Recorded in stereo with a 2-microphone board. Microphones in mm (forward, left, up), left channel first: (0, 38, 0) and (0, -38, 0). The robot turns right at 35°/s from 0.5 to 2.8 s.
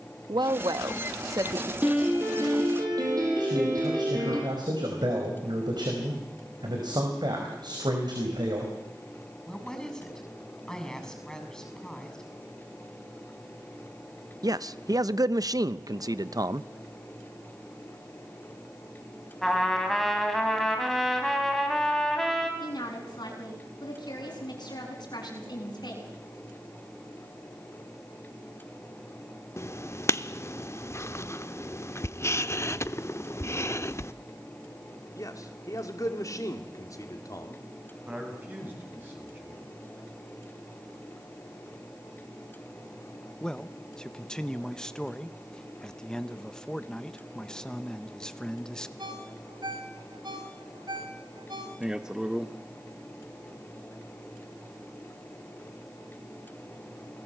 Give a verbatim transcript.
"Well, well," said the Idiot. She had touched at her passage a bell near the chimney, and had sunk back strangely pale. "Well, what is it?" I asked, rather surprised. "Yes, he has a good machine," conceded Tom. He nodded slightly, with a curious mixture of expressions in his face. "Yes, he has a good machine," conceded Tom. "But I refuse to be so sure." Well, to continue my story, at the end of a fortnight, my son and his friend is... Venga, hasta luego.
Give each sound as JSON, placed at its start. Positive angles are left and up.
{"t": 0.3, "sound": "a woman speaking", "azimuth_deg": -75, "distance_m": 1.1}
{"t": 1.8, "sound": "a piano", "azimuth_deg": -160, "distance_m": 6.0}
{"t": 3.4, "sound": "a man speaking", "side_deg": -70, "distance_m": 5.0}
{"t": 9.5, "sound": "a woman speaking", "side_deg": 5, "distance_m": 6.0}
{"t": 14.4, "sound": "a man speaking", "side_deg": -55, "distance_m": 0.7}
{"t": 19.4, "sound": "a trumpet", "side_deg": 5, "distance_m": 3.5}
{"t": 22.6, "sound": "a woman speaking", "side_deg": 65, "distance_m": 8.0}
{"t": 29.6, "sound": "writing", "side_deg": 35, "distance_m": 0.6}
{"t": 35.2, "sound": "a man speaking", "side_deg": 45, "distance_m": 2.5}
{"t": 38.1, "sound": "a man speaking", "side_deg": -25, "distance_m": 7.5}
{"t": 43.4, "sound": "a man speaking", "side_deg": 10, "distance_m": 1.1}
{"t": 49.0, "sound": "a ringtone", "side_deg": -70, "distance_m": 4.0}
{"t": 51.8, "sound": "a man speaking", "side_deg": -10, "distance_m": 1.0}